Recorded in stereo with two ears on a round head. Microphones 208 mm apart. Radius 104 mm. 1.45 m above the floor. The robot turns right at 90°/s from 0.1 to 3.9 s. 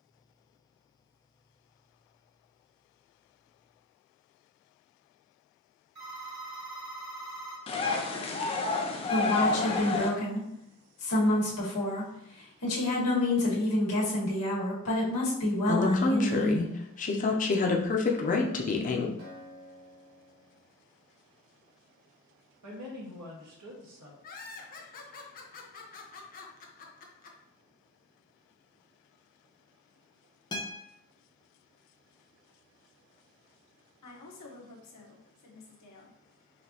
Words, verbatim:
The watch had been broken some months before, and she had no means of even guessing the hour, but it must be well on the contrary, she thought she had a perfect right to be angry. By many who understood the subject. I also will hope so, said Missus Dale.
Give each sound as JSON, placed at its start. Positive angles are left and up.
{"t": 6.0, "sound": "a phone ringing", "side_deg": -80, "distance_m": 2.5}
{"t": 7.7, "sound": "a bird", "side_deg": 25, "distance_m": 0.6}
{"t": 9.1, "sound": "a woman speaking", "side_deg": 70, "distance_m": 1.8}
{"t": 15.7, "sound": "a woman speaking", "side_deg": 35, "distance_m": 0.6}
{"t": 19.2, "sound": "a guitar", "side_deg": -65, "distance_m": 1.4}
{"t": 22.6, "sound": "a woman speaking", "side_deg": -80, "distance_m": 1.3}
{"t": 24.2, "sound": "laughter", "side_deg": 35, "distance_m": 0.8}
{"t": 30.5, "sound": "a guitar", "side_deg": 20, "distance_m": 0.7}
{"t": 34.0, "sound": "a woman speaking", "side_deg": 85, "distance_m": 1.2}